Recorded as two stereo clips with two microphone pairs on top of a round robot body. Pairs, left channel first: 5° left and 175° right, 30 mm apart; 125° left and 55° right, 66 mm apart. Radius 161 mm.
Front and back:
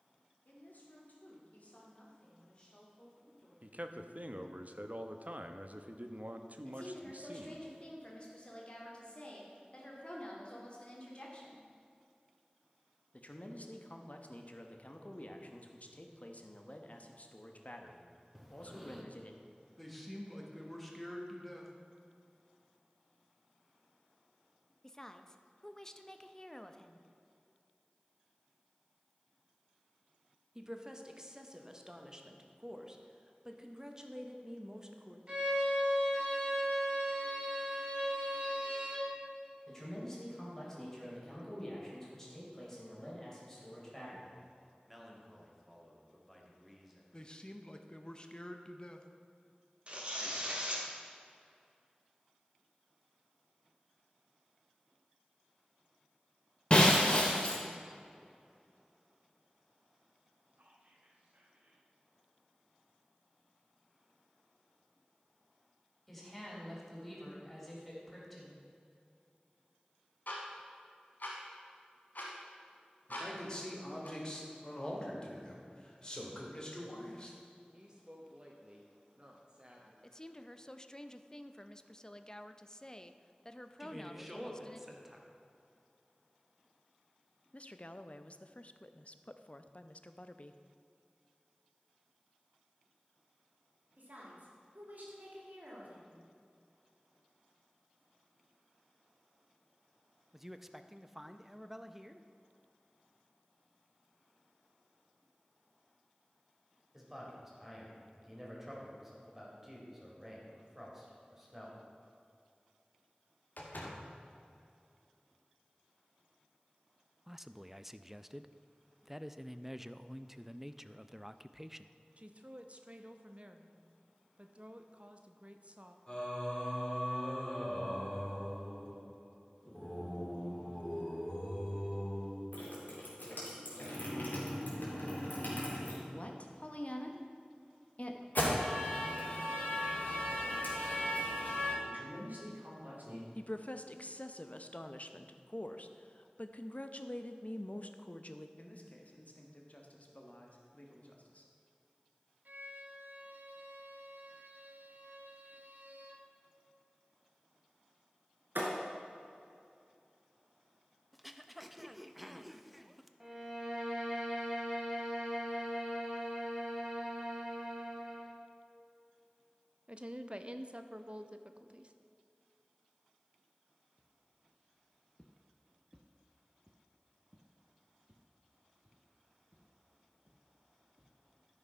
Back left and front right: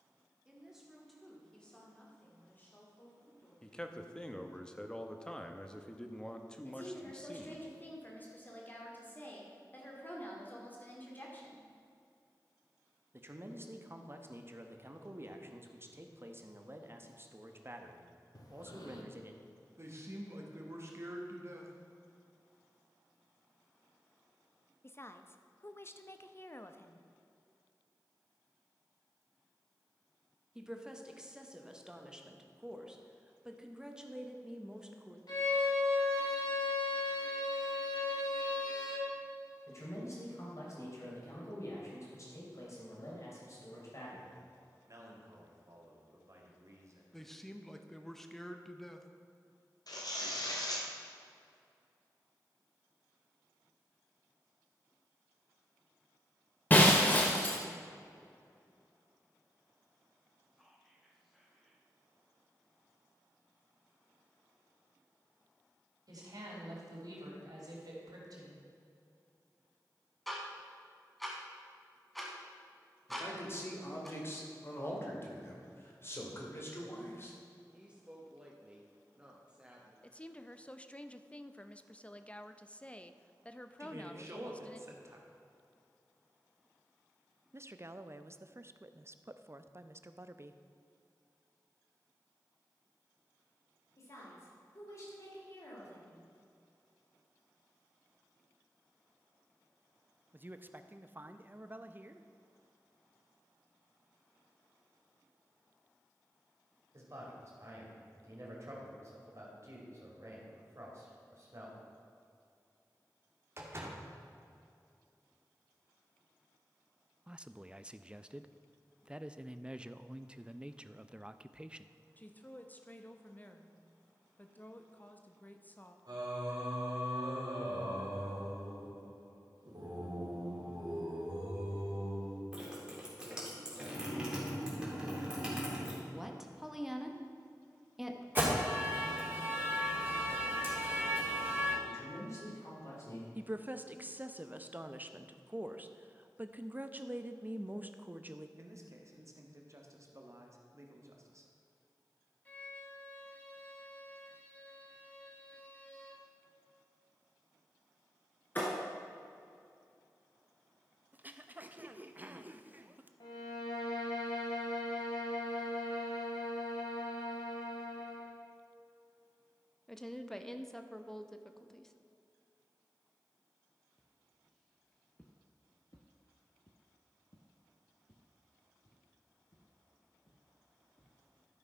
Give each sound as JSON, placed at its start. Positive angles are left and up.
{"t": 0.5, "sound": "a woman speaking", "azimuth_deg": 20, "distance_m": 2.5}
{"t": 3.6, "sound": "a man speaking", "azimuth_deg": -155, "distance_m": 0.9}
{"t": 6.7, "sound": "a woman speaking", "azimuth_deg": 60, "distance_m": 2.5}
{"t": 13.1, "sound": "a man speaking", "azimuth_deg": -15, "distance_m": 1.2}
{"t": 18.4, "sound": "breathing", "azimuth_deg": 105, "distance_m": 1.2}
{"t": 19.8, "sound": "a man speaking", "azimuth_deg": -80, "distance_m": 1.5}
{"t": 24.8, "sound": "a woman speaking", "azimuth_deg": 80, "distance_m": 0.8}
{"t": 30.6, "sound": "a woman speaking", "azimuth_deg": -125, "distance_m": 1.4}
{"t": 35.3, "sound": "a violin", "azimuth_deg": 135, "distance_m": 3.5}
{"t": 39.7, "sound": "a man speaking", "azimuth_deg": 85, "distance_m": 3.5}
{"t": 44.9, "sound": "a man speaking", "azimuth_deg": -85, "distance_m": 2.0}
{"t": 47.1, "sound": "a man speaking", "azimuth_deg": 35, "distance_m": 1.1}
{"t": 49.9, "sound": "tearing paper", "azimuth_deg": 140, "distance_m": 2.0}
{"t": 56.7, "sound": "breaking glass", "azimuth_deg": 65, "distance_m": 0.5}
{"t": 60.5, "sound": "whispering", "azimuth_deg": -145, "distance_m": 1.0}
{"t": 66.1, "sound": "a woman speaking", "azimuth_deg": -75, "distance_m": 3.0}
{"t": 70.3, "sound": "ticking", "azimuth_deg": 40, "distance_m": 1.0}
{"t": 73.1, "sound": "a man speaking", "azimuth_deg": 70, "distance_m": 2.5}
{"t": 77.7, "sound": "a woman speaking", "azimuth_deg": -120, "distance_m": 1.3}
{"t": 80.0, "sound": "a woman speaking", "azimuth_deg": 60, "distance_m": 0.7}
{"t": 83.8, "sound": "a woman speaking", "azimuth_deg": -90, "distance_m": 1.7}
{"t": 87.5, "sound": "a woman speaking", "azimuth_deg": -25, "distance_m": 0.7}
{"t": 94.0, "sound": "a woman speaking", "azimuth_deg": 165, "distance_m": 3.5}
{"t": 100.3, "sound": "a man speaking", "azimuth_deg": -100, "distance_m": 0.7}
{"t": 106.9, "sound": "a man speaking", "azimuth_deg": -95, "distance_m": 3.0}
{"t": 113.6, "sound": "a door slam", "azimuth_deg": -10, "distance_m": 1.7}
{"t": 117.3, "sound": "a man speaking", "azimuth_deg": -105, "distance_m": 0.6}
{"t": 122.2, "sound": "a woman speaking", "azimuth_deg": -175, "distance_m": 1.0}
{"t": 126.1, "sound": "singing", "azimuth_deg": -50, "distance_m": 2.5}
{"t": 132.5, "sound": "dripping", "azimuth_deg": 20, "distance_m": 3.5}
{"t": 136.1, "sound": "a woman speaking", "azimuth_deg": 25, "distance_m": 1.4}
{"t": 138.3, "sound": "an alarm", "azimuth_deg": 0, "distance_m": 4.0}
{"t": 141.8, "sound": "a man speaking", "azimuth_deg": 165, "distance_m": 3.5}
{"t": 143.3, "sound": "a woman speaking", "azimuth_deg": -5, "distance_m": 0.7}
{"t": 148.6, "sound": "a man speaking", "azimuth_deg": -25, "distance_m": 1.7}
{"t": 152.4, "sound": "a violin", "azimuth_deg": -170, "distance_m": 1.1}
{"t": 158.6, "sound": "a thud", "azimuth_deg": -170, "distance_m": 1.1}
{"t": 161.1, "sound": "throat clearing", "azimuth_deg": -90, "distance_m": 0.7}
{"t": 163.2, "sound": "a violin", "azimuth_deg": 115, "distance_m": 0.6}
{"t": 169.9, "sound": "a woman speaking", "azimuth_deg": -150, "distance_m": 0.7}
{"t": 174.0, "sound": "footsteps", "azimuth_deg": 30, "distance_m": 1.2}